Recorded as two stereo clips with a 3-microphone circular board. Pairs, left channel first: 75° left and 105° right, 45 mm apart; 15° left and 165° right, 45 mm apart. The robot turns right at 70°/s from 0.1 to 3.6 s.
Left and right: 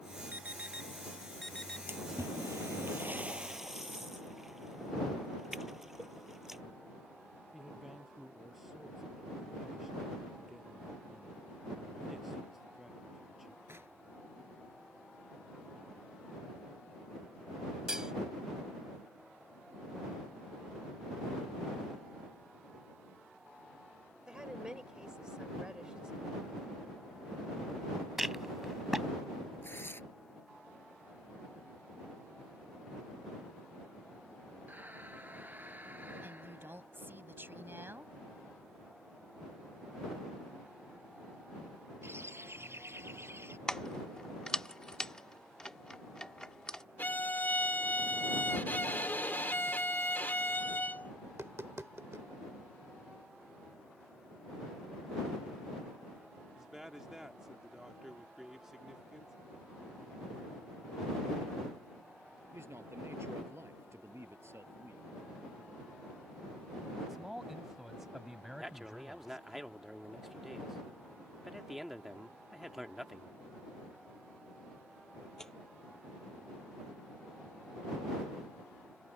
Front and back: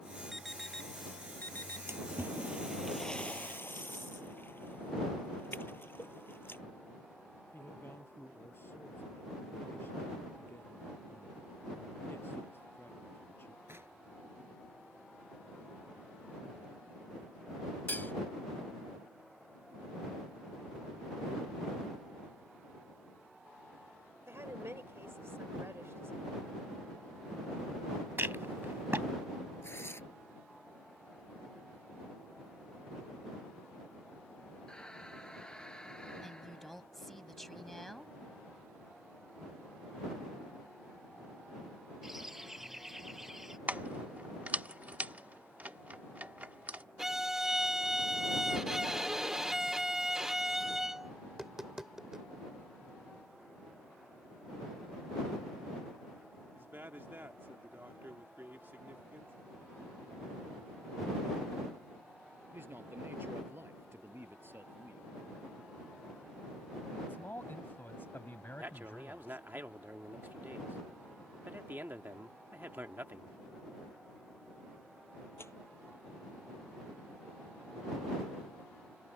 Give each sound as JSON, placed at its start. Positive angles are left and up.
{"t": 0.3, "sound": "an alarm", "azimuth_deg": -85}
{"t": 1.9, "sound": "a splash", "azimuth_deg": -140}
{"t": 7.5, "sound": "a man speaking", "azimuth_deg": -20}
{"t": 13.7, "sound": "knocking", "azimuth_deg": -135}
{"t": 17.9, "sound": "cutlery clinking", "azimuth_deg": -30}
{"t": 24.3, "sound": "a woman speaking", "azimuth_deg": -175}
{"t": 28.2, "sound": "a rattle", "azimuth_deg": 170}
{"t": 29.6, "sound": "tearing paper", "azimuth_deg": 40}
{"t": 34.7, "sound": "a scream", "azimuth_deg": -55}
{"t": 36.2, "sound": "a woman speaking", "azimuth_deg": -70}
{"t": 42.0, "sound": "a bird", "azimuth_deg": -80}
{"t": 43.7, "sound": "keys jangling", "azimuth_deg": 150}
{"t": 47.0, "sound": "a violin", "azimuth_deg": 115}
{"t": 51.3, "sound": "tapping", "azimuth_deg": -85}
{"t": 56.5, "sound": "a man speaking", "azimuth_deg": 175}
{"t": 62.5, "sound": "a man speaking", "azimuth_deg": -125}
{"t": 67.1, "sound": "a man speaking", "azimuth_deg": -25}
{"t": 68.6, "sound": "a man speaking", "azimuth_deg": 170}
{"t": 75.4, "sound": "tearing paper", "azimuth_deg": -5}